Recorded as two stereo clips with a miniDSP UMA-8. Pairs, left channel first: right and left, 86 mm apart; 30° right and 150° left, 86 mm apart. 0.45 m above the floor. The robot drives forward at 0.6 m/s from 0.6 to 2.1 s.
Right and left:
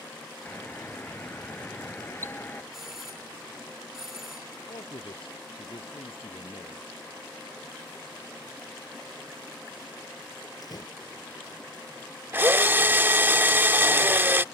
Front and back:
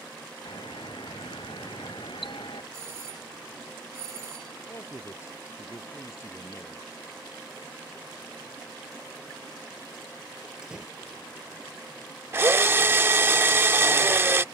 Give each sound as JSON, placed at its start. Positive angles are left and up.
{"t": 0.5, "sound": "a doorbell", "azimuth_deg": -20}
{"t": 2.7, "sound": "a doorbell", "azimuth_deg": 175}
{"t": 4.7, "sound": "a man speaking", "azimuth_deg": -90}
{"t": 10.6, "sound": "a door slam", "azimuth_deg": -130}
{"t": 12.3, "sound": "a drill", "azimuth_deg": 125}